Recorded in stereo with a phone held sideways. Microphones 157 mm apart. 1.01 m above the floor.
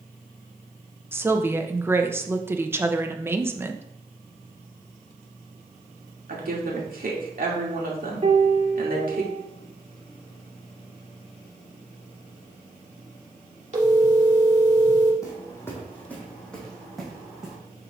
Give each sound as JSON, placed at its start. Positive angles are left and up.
{"t": 1.1, "sound": "a woman speaking", "side_deg": -15, "distance_m": 0.7}
{"t": 6.3, "sound": "a woman speaking", "side_deg": -65, "distance_m": 2.0}
{"t": 8.2, "sound": "a piano", "side_deg": -35, "distance_m": 1.2}
{"t": 13.7, "sound": "a phone ringing", "side_deg": -50, "distance_m": 1.8}
{"t": 15.2, "sound": "footsteps", "side_deg": 20, "distance_m": 2.5}